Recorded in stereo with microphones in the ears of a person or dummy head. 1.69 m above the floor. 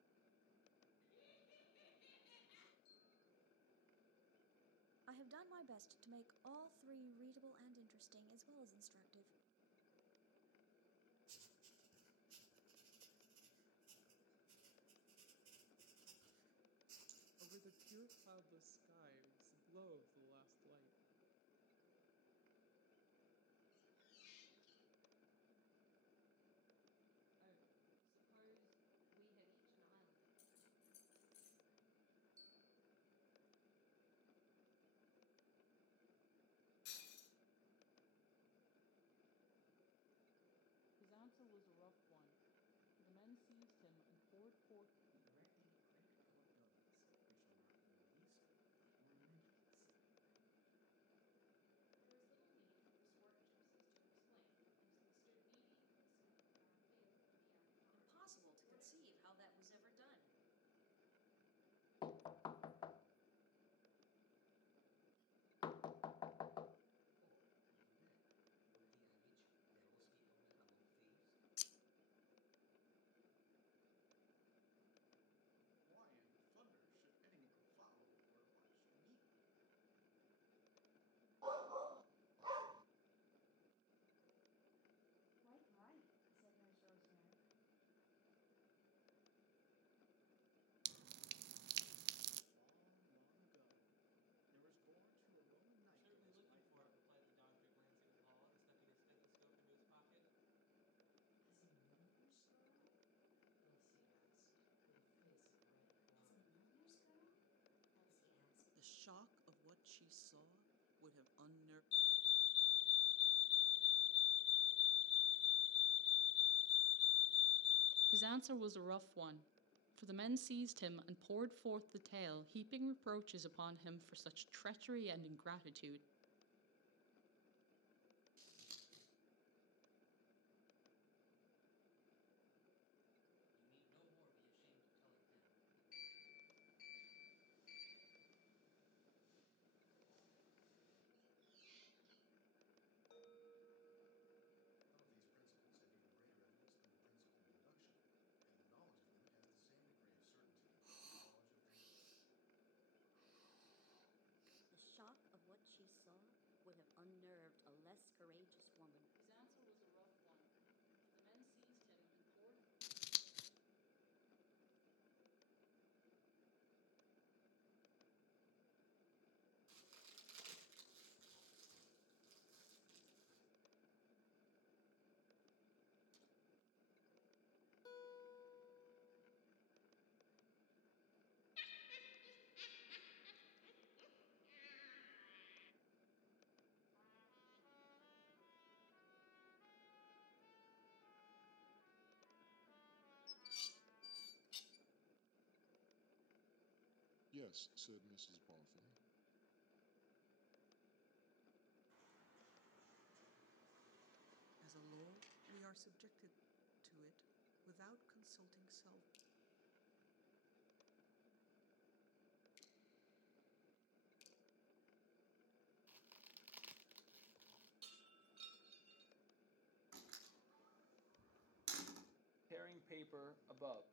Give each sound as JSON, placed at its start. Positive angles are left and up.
{"t": 1.0, "sound": "laughter", "side_deg": 50, "distance_m": 6.0}
{"t": 2.9, "sound": "a bell", "side_deg": 50, "distance_m": 10.0}
{"t": 5.1, "sound": "a woman speaking", "side_deg": -75, "distance_m": 0.7}
{"t": 11.3, "sound": "writing", "side_deg": -75, "distance_m": 4.5}
{"t": 17.4, "sound": "a woman speaking", "side_deg": -55, "distance_m": 0.7}
{"t": 23.7, "sound": "a squeak", "side_deg": 55, "distance_m": 2.0}
{"t": 27.4, "sound": "a woman speaking", "side_deg": -50, "distance_m": 1.4}
{"t": 30.4, "sound": "keys jangling", "side_deg": 35, "distance_m": 7.0}
{"t": 32.4, "sound": "a bell", "side_deg": -45, "distance_m": 1.7}
{"t": 36.9, "sound": "breaking glass", "side_deg": 65, "distance_m": 6.0}
{"t": 41.0, "sound": "a woman speaking", "side_deg": 20, "distance_m": 1.0}
{"t": 45.1, "sound": "a man speaking", "side_deg": -65, "distance_m": 2.5}
{"t": 52.0, "sound": "a woman speaking", "side_deg": 40, "distance_m": 7.0}
{"t": 57.9, "sound": "a woman speaking", "side_deg": -80, "distance_m": 3.0}
{"t": 62.0, "sound": "knocking", "side_deg": 25, "distance_m": 0.6}
{"t": 67.2, "sound": "a man speaking", "side_deg": -75, "distance_m": 8.0}
{"t": 71.6, "sound": "scissors", "side_deg": 70, "distance_m": 0.6}
{"t": 75.8, "sound": "a man speaking", "side_deg": -70, "distance_m": 3.5}
{"t": 81.4, "sound": "a shout", "side_deg": -25, "distance_m": 0.7}
{"t": 85.4, "sound": "a woman speaking", "side_deg": 0, "distance_m": 4.0}
{"t": 90.8, "sound": "dripping", "side_deg": -60, "distance_m": 0.6}
{"t": 92.5, "sound": "a man speaking", "side_deg": -85, "distance_m": 3.0}
{"t": 95.9, "sound": "a man speaking", "side_deg": -80, "distance_m": 6.5}
{"t": 101.4, "sound": "a woman speaking", "side_deg": 75, "distance_m": 8.0}
{"t": 106.2, "sound": "a woman speaking", "side_deg": 50, "distance_m": 7.0}
{"t": 108.8, "sound": "a woman speaking", "side_deg": -75, "distance_m": 0.7}
{"t": 111.9, "sound": "a fire alarm", "side_deg": 70, "distance_m": 1.4}
{"t": 118.1, "sound": "a woman speaking", "side_deg": -65, "distance_m": 0.7}
{"t": 128.4, "sound": "scissors", "side_deg": -50, "distance_m": 3.5}
{"t": 133.6, "sound": "a man speaking", "side_deg": 30, "distance_m": 7.5}
{"t": 135.9, "sound": "a sliding door", "side_deg": 45, "distance_m": 8.0}
{"t": 141.1, "sound": "a squeak", "side_deg": -65, "distance_m": 4.0}
{"t": 143.1, "sound": "a bell", "side_deg": 80, "distance_m": 5.5}
{"t": 144.9, "sound": "a man speaking", "side_deg": 65, "distance_m": 6.5}
{"t": 150.8, "sound": "breathing", "side_deg": -80, "distance_m": 9.0}
{"t": 154.7, "sound": "a woman speaking", "side_deg": -10, "distance_m": 1.3}
{"t": 159.2, "sound": "a woman speaking", "side_deg": -70, "distance_m": 7.5}
{"t": 162.8, "sound": "scissors", "side_deg": 65, "distance_m": 0.6}
{"t": 169.7, "sound": "a crack", "side_deg": -75, "distance_m": 6.5}
{"t": 176.1, "sound": "a drawer", "side_deg": -80, "distance_m": 6.5}
{"t": 177.8, "sound": "a guitar", "side_deg": 20, "distance_m": 1.7}
{"t": 181.6, "sound": "laughter", "side_deg": 45, "distance_m": 1.7}
{"t": 186.9, "sound": "a trumpet", "side_deg": 10, "distance_m": 7.5}
{"t": 193.3, "sound": "dishes clattering", "side_deg": 35, "distance_m": 1.8}
{"t": 197.3, "sound": "a man speaking", "side_deg": -25, "distance_m": 0.6}
{"t": 201.9, "sound": "footsteps", "side_deg": -80, "distance_m": 8.0}
{"t": 204.6, "sound": "a woman speaking", "side_deg": -70, "distance_m": 0.9}
{"t": 209.1, "sound": "dripping", "side_deg": 55, "distance_m": 1.6}
{"t": 215.9, "sound": "a crack", "side_deg": -5, "distance_m": 0.7}
{"t": 217.8, "sound": "breaking glass", "side_deg": -30, "distance_m": 4.5}
{"t": 219.9, "sound": "a door slam", "side_deg": -70, "distance_m": 3.5}
{"t": 222.5, "sound": "tearing paper", "side_deg": -20, "distance_m": 0.6}